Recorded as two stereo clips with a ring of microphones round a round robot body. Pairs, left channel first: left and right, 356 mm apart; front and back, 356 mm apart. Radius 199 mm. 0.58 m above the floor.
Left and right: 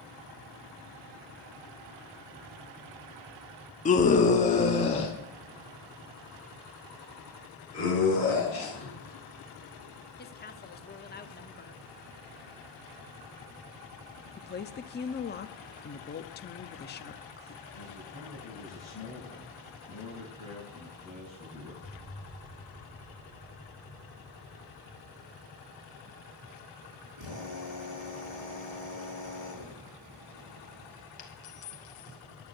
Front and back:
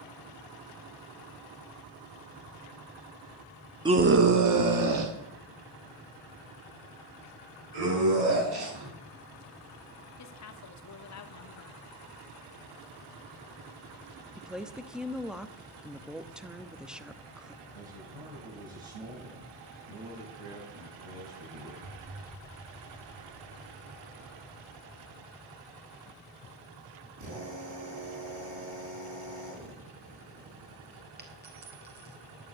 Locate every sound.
3.9 s a scream: 120° left, 0.8 m; by 8.9 s 170° left, 6.5 m
10.2 s a woman speaking: 30° left, 1.3 m
14.4 s a woman speaking: 95° left, 0.8 m
17.7 s a man speaking: 170° right, 5.5 m
21.8 s an explosion: 135° left, 3.5 m
27.2 s a drill: 130° right, 7.5 m
31.2 s a dropped coin: 115° left, 2.5 m